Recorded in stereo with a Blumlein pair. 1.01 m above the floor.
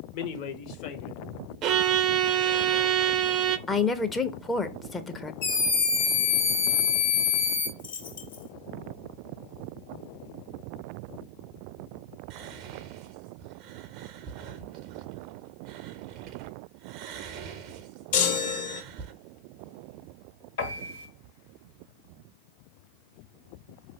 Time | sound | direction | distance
0.1 | a man speaking | 50° left | 1.2 m
1.6 | a violin | 30° right | 0.6 m
3.7 | a woman speaking | 15° left | 0.7 m
5.4 | a scream | 65° left | 1.8 m
7.8 | a dropped coin | 65° left | 1.3 m
12.3 | whispering | 40° right | 0.6 m
18.1 | a chime | 55° left | 1.7 m
20.6 | a piano | 55° left | 1.8 m